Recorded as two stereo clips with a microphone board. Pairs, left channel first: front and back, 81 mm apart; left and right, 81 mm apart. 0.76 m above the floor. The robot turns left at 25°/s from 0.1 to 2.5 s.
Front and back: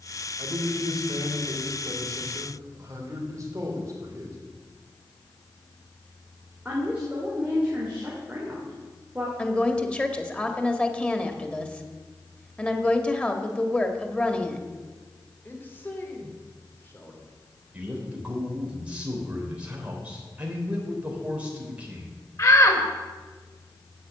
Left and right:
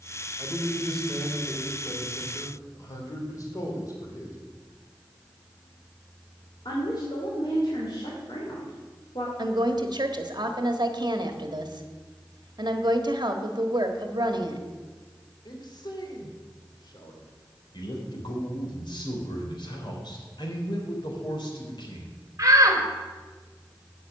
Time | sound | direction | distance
0.4 | a man speaking | 175° right | 3.5 m
6.7 | a woman speaking | 105° left | 3 m
9.4 | a woman speaking | 70° right | 1.5 m
15.4 | a man speaking | 65° left | 2.5 m
17.7 | a man speaking | 105° left | 3.5 m
22.4 | a shout | 40° right | 2.5 m